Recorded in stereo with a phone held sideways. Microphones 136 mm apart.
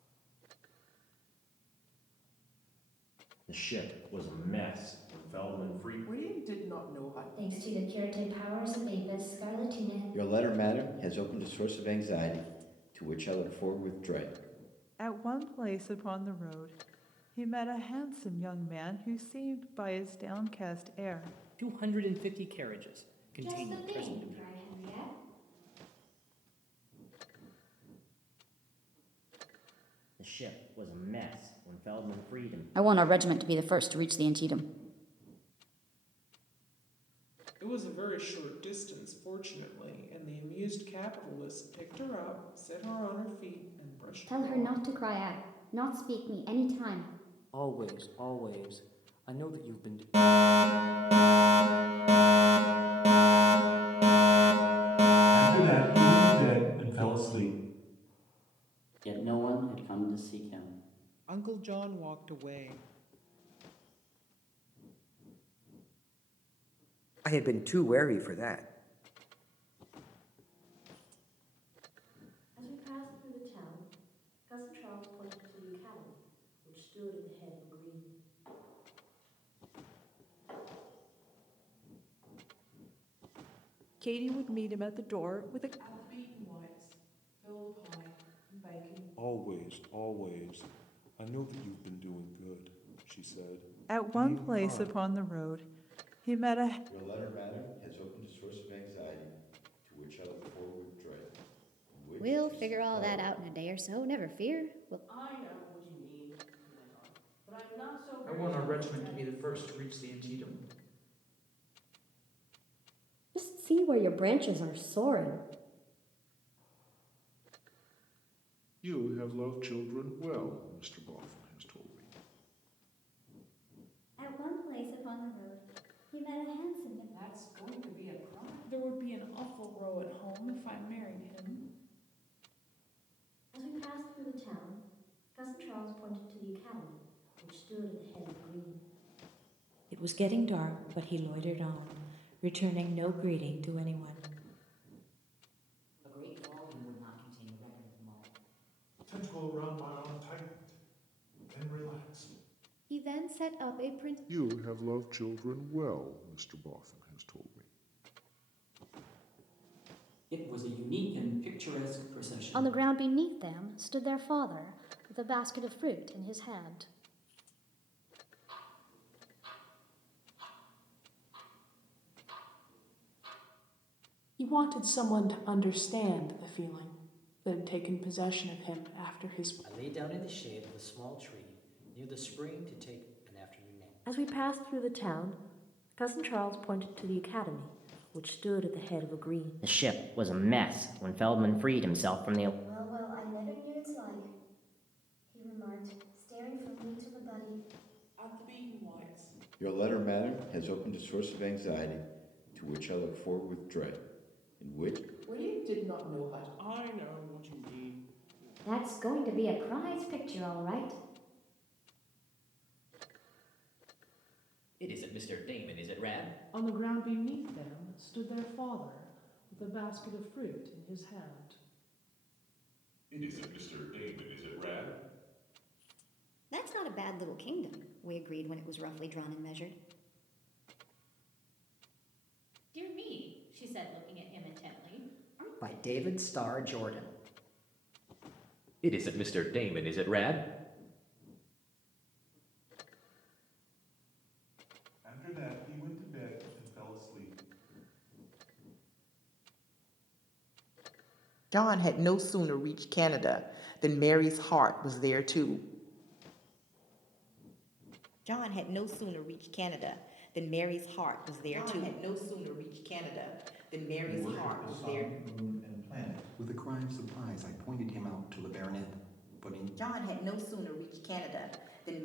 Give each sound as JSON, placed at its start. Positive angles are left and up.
{"t": 3.5, "sound": "a man speaking", "side_deg": 85, "distance_m": 1.1}
{"t": 6.1, "sound": "a woman speaking", "side_deg": 20, "distance_m": 2.5}
{"t": 7.4, "sound": "a woman speaking", "side_deg": -35, "distance_m": 6.0}
{"t": 10.1, "sound": "a man speaking", "side_deg": 75, "distance_m": 1.6}
{"t": 15.0, "sound": "a woman speaking", "side_deg": 5, "distance_m": 0.7}
{"t": 21.6, "sound": "a man speaking", "side_deg": -75, "distance_m": 1.0}
{"t": 23.4, "sound": "a woman speaking", "side_deg": -65, "distance_m": 3.5}
{"t": 30.2, "sound": "a man speaking", "side_deg": -75, "distance_m": 1.0}
{"t": 32.8, "sound": "a woman speaking", "side_deg": -35, "distance_m": 0.6}
{"t": 37.6, "sound": "a woman speaking", "side_deg": 60, "distance_m": 2.0}
{"t": 44.3, "sound": "a woman speaking", "side_deg": -30, "distance_m": 1.0}
{"t": 47.5, "sound": "a man speaking", "side_deg": 35, "distance_m": 1.0}
{"t": 50.1, "sound": "a fire alarm", "side_deg": -50, "distance_m": 2.0}
{"t": 55.3, "sound": "a man speaking", "side_deg": 35, "distance_m": 8.0}
{"t": 59.0, "sound": "a man speaking", "side_deg": 65, "distance_m": 3.0}
{"t": 61.3, "sound": "a woman speaking", "side_deg": -65, "distance_m": 0.7}
{"t": 67.2, "sound": "a man speaking", "side_deg": 20, "distance_m": 0.6}
{"t": 72.6, "sound": "a woman speaking", "side_deg": -15, "distance_m": 6.0}
{"t": 78.5, "sound": "a clink", "side_deg": 10, "distance_m": 5.5}
{"t": 84.0, "sound": "a woman speaking", "side_deg": -5, "distance_m": 0.7}
{"t": 85.8, "sound": "a woman speaking", "side_deg": -10, "distance_m": 8.0}
{"t": 89.2, "sound": "a man speaking", "side_deg": 65, "distance_m": 1.0}
{"t": 93.9, "sound": "a woman speaking", "side_deg": 0, "distance_m": 0.5}
{"t": 96.9, "sound": "a man speaking", "side_deg": 70, "distance_m": 3.5}
{"t": 102.2, "sound": "a woman speaking", "side_deg": -85, "distance_m": 0.5}
{"t": 105.1, "sound": "a woman speaking", "side_deg": 0, "distance_m": 5.5}
{"t": 108.3, "sound": "a woman speaking", "side_deg": 15, "distance_m": 4.5}
{"t": 113.3, "sound": "a woman speaking", "side_deg": -40, "distance_m": 0.7}
{"t": 118.8, "sound": "a man speaking", "side_deg": -5, "distance_m": 1.8}
{"t": 124.2, "sound": "a woman speaking", "side_deg": 35, "distance_m": 3.5}
{"t": 127.1, "sound": "a woman speaking", "side_deg": -20, "distance_m": 7.5}
{"t": 128.7, "sound": "a woman speaking", "side_deg": 75, "distance_m": 2.0}
{"t": 133.5, "sound": "a woman speaking", "side_deg": -5, "distance_m": 5.0}
{"t": 139.9, "sound": "a woman speaking", "side_deg": -50, "distance_m": 1.3}
{"t": 146.0, "sound": "a man speaking", "side_deg": -40, "distance_m": 4.0}
{"t": 149.1, "sound": "a man speaking", "side_deg": 30, "distance_m": 6.0}
{"t": 152.9, "sound": "a woman speaking", "side_deg": -70, "distance_m": 0.8}
{"t": 154.3, "sound": "a man speaking", "side_deg": -25, "distance_m": 0.6}
{"t": 160.3, "sound": "a man speaking", "side_deg": -50, "distance_m": 4.0}
{"t": 162.5, "sound": "a woman speaking", "side_deg": -35, "distance_m": 0.7}
{"t": 168.5, "sound": "ticking", "side_deg": -35, "distance_m": 2.5}
{"t": 174.4, "sound": "a woman speaking", "side_deg": 35, "distance_m": 1.3}
{"t": 179.6, "sound": "a man speaking", "side_deg": 5, "distance_m": 3.0}
{"t": 184.1, "sound": "a woman speaking", "side_deg": 15, "distance_m": 1.0}
{"t": 189.6, "sound": "a man speaking", "side_deg": -10, "distance_m": 0.7}
{"t": 192.6, "sound": "a woman speaking", "side_deg": -20, "distance_m": 8.5}
{"t": 198.2, "sound": "a woman speaking", "side_deg": -60, "distance_m": 5.5}
{"t": 199.6, "sound": "a man speaking", "side_deg": 80, "distance_m": 1.4}
{"t": 205.3, "sound": "a woman speaking", "side_deg": -45, "distance_m": 4.0}
{"t": 206.6, "sound": "a woman speaking", "side_deg": -55, "distance_m": 1.7}
{"t": 208.7, "sound": "a woman speaking", "side_deg": 0, "distance_m": 2.0}
{"t": 214.8, "sound": "a man speaking", "side_deg": 70, "distance_m": 2.0}
{"t": 216.5, "sound": "a woman speaking", "side_deg": 40, "distance_m": 1.2}
{"t": 223.1, "sound": "a man speaking", "side_deg": -60, "distance_m": 5.5}
{"t": 226.5, "sound": "a woman speaking", "side_deg": 65, "distance_m": 1.0}
{"t": 232.7, "sound": "a woman speaking", "side_deg": -65, "distance_m": 3.0}
{"t": 235.6, "sound": "a man speaking", "side_deg": 15, "distance_m": 1.1}
{"t": 238.8, "sound": "a man speaking", "side_deg": 5, "distance_m": 0.9}
{"t": 245.0, "sound": "a man speaking", "side_deg": -15, "distance_m": 8.0}
{"t": 251.5, "sound": "a woman speaking", "side_deg": 30, "distance_m": 0.7}
{"t": 258.3, "sound": "a woman speaking", "side_deg": 55, "distance_m": 0.8}
{"t": 261.5, "sound": "a woman speaking", "side_deg": 65, "distance_m": 3.0}
{"t": 264.0, "sound": "a man speaking", "side_deg": -15, "distance_m": 8.0}
{"t": 266.4, "sound": "a man speaking", "side_deg": -10, "distance_m": 3.0}
{"t": 269.8, "sound": "a woman speaking", "side_deg": 25, "distance_m": 2.5}